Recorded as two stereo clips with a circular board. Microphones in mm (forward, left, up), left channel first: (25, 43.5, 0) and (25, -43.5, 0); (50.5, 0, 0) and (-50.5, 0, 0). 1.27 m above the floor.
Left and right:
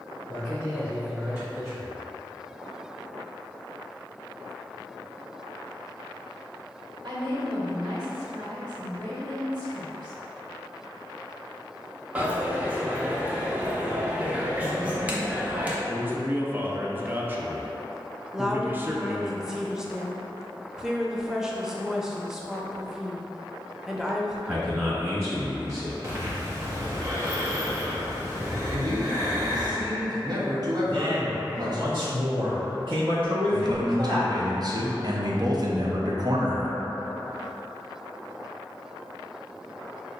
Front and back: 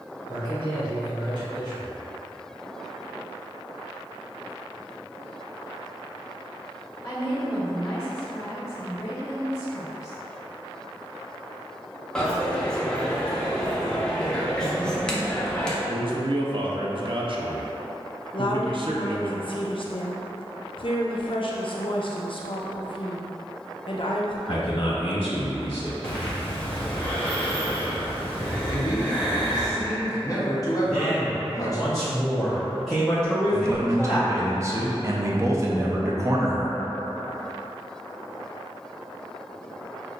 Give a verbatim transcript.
Marketing atau infrastruktur. I made one of the nicest flags and braided them in stripes. He was a real father, it was godchildren. Loud and clear and cedars there, clear in the freshness voiced in the strong perfume. And I... I cannot answer you, he said. Never to ever. Then, once more, came a terrific clapping ensued, and we both endeavored to corner her.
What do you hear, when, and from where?
0.3 s a man speaking: 140° left, 2.0 m
7.0 s a woman speaking: 60° right, 1.8 m
12.2 s a dropped coin: 65° right, 0.6 m
15.8 s a man speaking: 155° right, 0.6 m
18.3 s a woman speaking: 10° right, 0.6 m
24.5 s a man speaking: 35° right, 1.8 m
26.0 s breathing: 70° right, 1.2 m
28.7 s a man speaking: 55° right, 1.0 m
30.8 s a man speaking: 90° right, 1.0 m
33.5 s a man speaking: 125° right, 0.6 m